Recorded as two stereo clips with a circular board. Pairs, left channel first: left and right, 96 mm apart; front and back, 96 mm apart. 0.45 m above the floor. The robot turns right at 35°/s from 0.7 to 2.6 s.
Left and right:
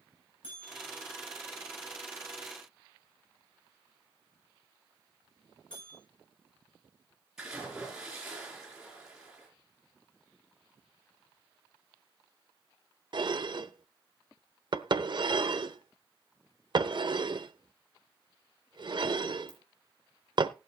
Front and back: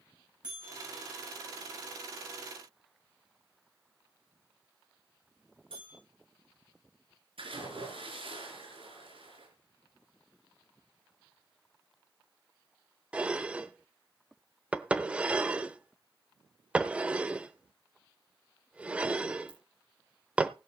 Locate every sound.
0.4 s a bell: 100° left, 10 m; by 6.0 s 165° left, 10 m
7.4 s a splash: 175° right, 5 m
13.1 s dishes clattering: 105° right, 0.7 m
19.5 s a ringtone: 155° left, 9.5 m